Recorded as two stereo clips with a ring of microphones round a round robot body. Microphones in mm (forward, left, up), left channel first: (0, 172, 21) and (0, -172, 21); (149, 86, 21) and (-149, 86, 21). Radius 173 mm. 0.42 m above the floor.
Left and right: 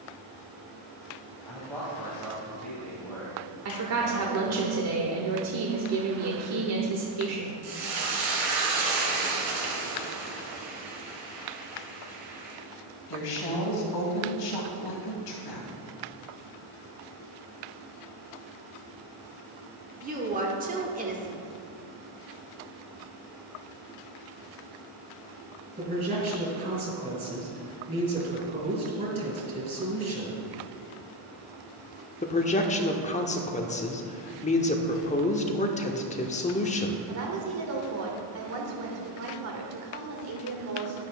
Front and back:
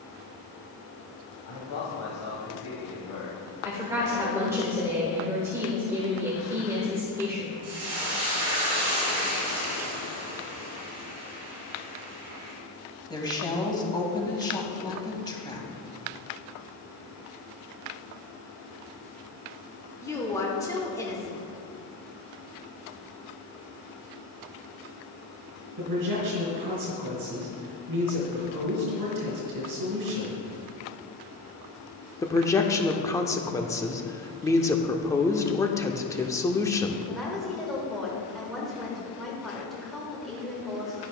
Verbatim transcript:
I forgot to have luncheon today, and your tea has given me a keen anticipation. Their shells open and shut like a trap. You are too innocent. The projection of consequences means a proposed or tentative solution. The projection of consequences means a proposed or tentative solution. When I was a little boy, I once went with my father to call on Adrian Ball's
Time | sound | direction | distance
1.5 | a man speaking | 5° left | 2 m
3.6 | a woman speaking | 100° right | 1.1 m
7.6 | frying | 135° right | 2.5 m
13.1 | a woman speaking | 75° left | 2.5 m
20.0 | a woman speaking | 65° right | 1.3 m
25.8 | a man speaking | 155° right | 3.5 m
32.2 | a man speaking | 60° left | 0.8 m
37.1 | a woman speaking | 90° right | 1.7 m